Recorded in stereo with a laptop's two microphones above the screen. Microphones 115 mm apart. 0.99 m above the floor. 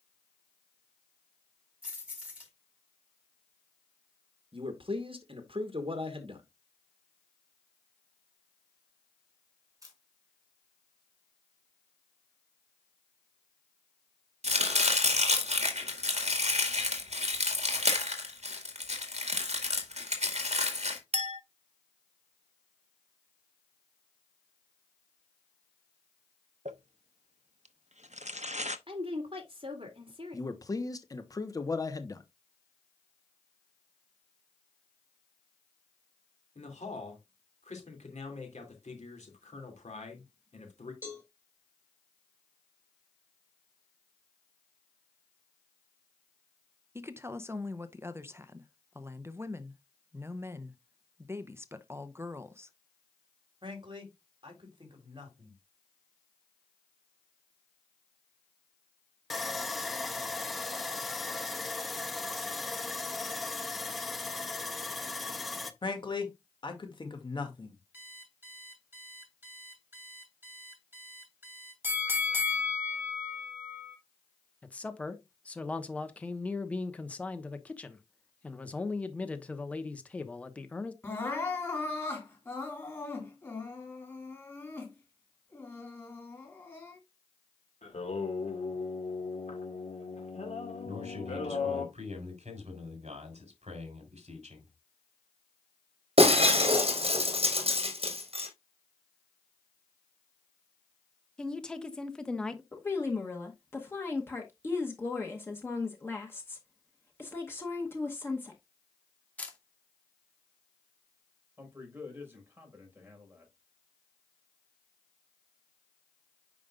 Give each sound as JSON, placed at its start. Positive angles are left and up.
{"t": 1.8, "sound": "keys jangling", "side_deg": -10, "distance_m": 5.0}
{"t": 4.5, "sound": "a man speaking", "side_deg": -50, "distance_m": 1.2}
{"t": 9.8, "sound": "a camera shutter", "side_deg": -30, "distance_m": 3.0}
{"t": 14.4, "sound": "chopping", "side_deg": -70, "distance_m": 2.0}
{"t": 21.1, "sound": "a clink", "side_deg": -70, "distance_m": 0.5}
{"t": 26.6, "sound": "crumpling", "side_deg": -80, "distance_m": 0.6}
{"t": 28.9, "sound": "a woman speaking", "side_deg": -50, "distance_m": 3.0}
{"t": 30.3, "sound": "a man speaking", "side_deg": 30, "distance_m": 0.9}
{"t": 36.5, "sound": "a man speaking", "side_deg": 80, "distance_m": 2.5}
{"t": 41.0, "sound": "a cowbell", "side_deg": -15, "distance_m": 3.5}
{"t": 47.0, "sound": "a woman speaking", "side_deg": -20, "distance_m": 0.6}
{"t": 53.6, "sound": "a man speaking", "side_deg": -45, "distance_m": 3.5}
{"t": 59.3, "sound": "sawing", "side_deg": 0, "distance_m": 0.6}
{"t": 65.8, "sound": "a man speaking", "side_deg": 45, "distance_m": 1.9}
{"t": 67.9, "sound": "an alarm clock", "side_deg": -15, "distance_m": 6.0}
{"t": 71.8, "sound": "a bell", "side_deg": -20, "distance_m": 1.8}
{"t": 74.6, "sound": "a man speaking", "side_deg": 10, "distance_m": 1.1}
{"t": 81.0, "sound": "crying", "side_deg": 20, "distance_m": 1.9}
{"t": 87.8, "sound": "singing", "side_deg": 85, "distance_m": 2.0}
{"t": 90.8, "sound": "a man speaking", "side_deg": -70, "distance_m": 3.5}
{"t": 96.2, "sound": "breaking glass", "side_deg": -60, "distance_m": 1.8}
{"t": 101.4, "sound": "a woman speaking", "side_deg": 5, "distance_m": 0.7}
{"t": 102.7, "sound": "a woman speaking", "side_deg": 20, "distance_m": 0.9}
{"t": 109.4, "sound": "a camera shutter", "side_deg": 15, "distance_m": 2.0}
{"t": 111.6, "sound": "a man speaking", "side_deg": -15, "distance_m": 5.0}